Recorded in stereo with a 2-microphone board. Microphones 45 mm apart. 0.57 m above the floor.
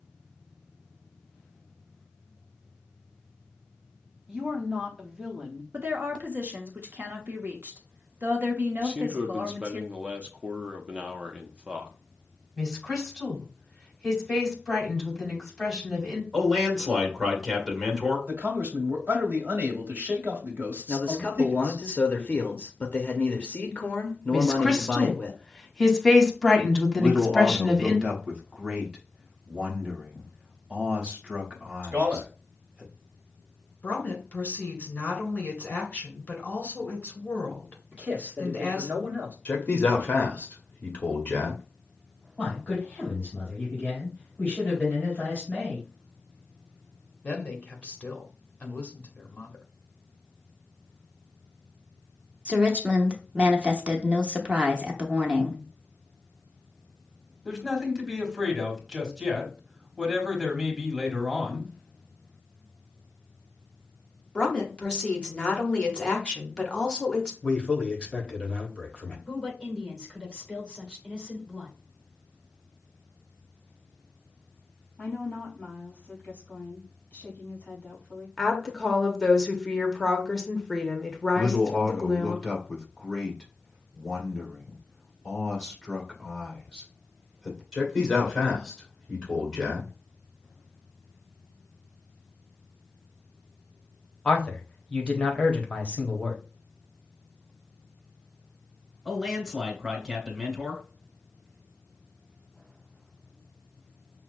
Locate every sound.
4.3 s a woman speaking: 10° right (ahead or behind), 0.9 m
5.7 s a woman speaking: 45° right (ahead or behind), 0.8 m
8.8 s a man speaking: 20° right (ahead or behind), 0.6 m
12.6 s a woman speaking: 5° left (ahead or behind), 2.5 m
16.3 s a man speaking: centre (ahead or behind), 1.8 m
18.3 s a man speaking: 50° right (ahead or behind), 1.3 m
20.9 s a man speaking: 25° left (ahead or behind), 0.6 m
24.3 s a woman speaking: 10° left (ahead or behind), 0.9 m
27.0 s a man speaking: 15° right (ahead or behind), 1.1 m
31.8 s a man speaking: 55° right (ahead or behind), 1.6 m
33.8 s a woman speaking: 40° left (ahead or behind), 2 m
37.9 s a man speaking: 30° right (ahead or behind), 1.2 m
39.5 s a man speaking: 30° left (ahead or behind), 0.9 m
42.4 s a man speaking: 25° left (ahead or behind), 3 m
47.2 s a woman speaking: 30° left (ahead or behind), 1.1 m
52.5 s a woman speaking: 25° right (ahead or behind), 0.8 m
57.5 s a man speaking: 10° right (ahead or behind), 1.5 m
64.3 s a woman speaking: 25° left (ahead or behind), 1.0 m
67.4 s a man speaking: 25° left (ahead or behind), 1.0 m
69.3 s a woman speaking: 15° left (ahead or behind), 2 m
75.0 s a woman speaking: 35° left (ahead or behind), 3.5 m
78.4 s a woman speaking: 10° left (ahead or behind), 0.7 m
81.3 s a man speaking: 10° left (ahead or behind), 1.8 m
87.7 s a man speaking: 5° left (ahead or behind), 2 m
94.2 s a man speaking: 30° left (ahead or behind), 0.9 m
99.0 s a man speaking: centre (ahead or behind), 1.3 m